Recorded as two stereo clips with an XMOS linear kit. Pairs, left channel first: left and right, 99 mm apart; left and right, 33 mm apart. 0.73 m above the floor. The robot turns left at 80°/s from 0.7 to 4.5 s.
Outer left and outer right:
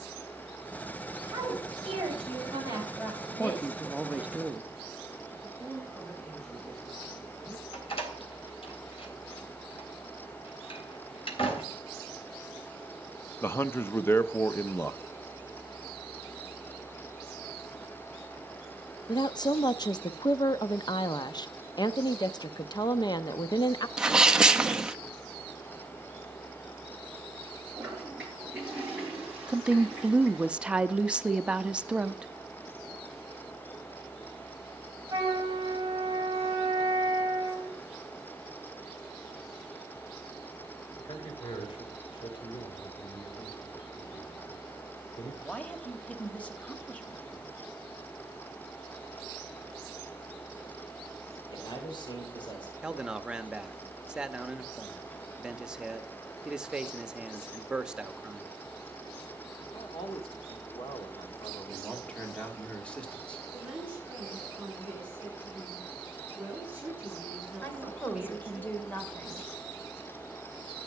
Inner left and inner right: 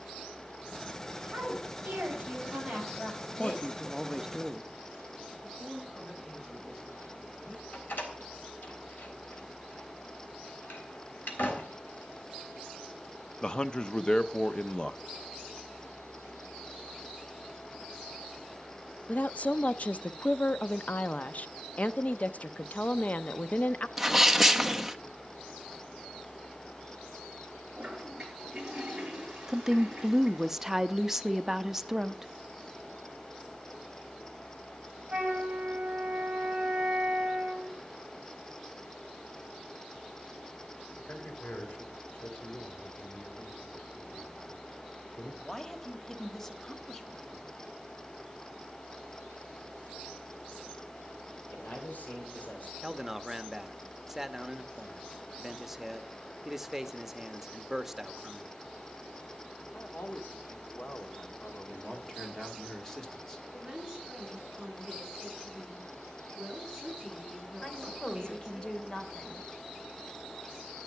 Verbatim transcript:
How scared do you come after us? What you always do. The hunters were therefore in luck. Without so much as the quiver of an eyelash, Anthony Dexter could tell a man that within an hour... Something blue was tied loosely about his throat. Why have you hidden this accomplishment? Elganov ran back, sat down in a corner, bent his head, hid his face in his hands, and burst out crying. I always did well when my brother Lamont turned down your assistance. When spring is going to escape you, will certainly be... I suppose it can do nothing.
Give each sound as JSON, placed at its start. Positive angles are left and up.
{"t": 1.2, "sound": "a woman speaking", "azimuth_deg": -30, "distance_m": 5.0}
{"t": 3.4, "sound": "a man speaking", "side_deg": 15, "distance_m": 0.6}
{"t": 5.3, "sound": "a man speaking", "side_deg": 0, "distance_m": 6.0}
{"t": 7.7, "sound": "a door slam", "side_deg": 70, "distance_m": 3.5}
{"t": 13.4, "sound": "a man speaking", "side_deg": 25, "distance_m": 0.5}
{"t": 19.1, "sound": "a woman speaking", "side_deg": 45, "distance_m": 0.6}
{"t": 24.0, "sound": "a sneeze", "side_deg": -5, "distance_m": 0.8}
{"t": 27.8, "sound": "a toilet flushing", "side_deg": -15, "distance_m": 8.5}
{"t": 29.5, "sound": "a woman speaking", "side_deg": -10, "distance_m": 0.5}
{"t": 35.1, "sound": "a flute", "side_deg": -40, "distance_m": 5.0}
{"t": 41.0, "sound": "a man speaking", "side_deg": 55, "distance_m": 3.5}
{"t": 45.4, "sound": "a man speaking", "side_deg": 15, "distance_m": 1.5}
{"t": 51.5, "sound": "a man speaking", "side_deg": 50, "distance_m": 3.5}
{"t": 52.8, "sound": "a man speaking", "side_deg": -10, "distance_m": 0.8}
{"t": 59.7, "sound": "a man speaking", "side_deg": 70, "distance_m": 1.6}
{"t": 61.7, "sound": "a man speaking", "side_deg": 10, "distance_m": 2.0}
{"t": 63.5, "sound": "a woman speaking", "side_deg": -15, "distance_m": 7.5}
{"t": 67.6, "sound": "a woman speaking", "side_deg": 20, "distance_m": 2.5}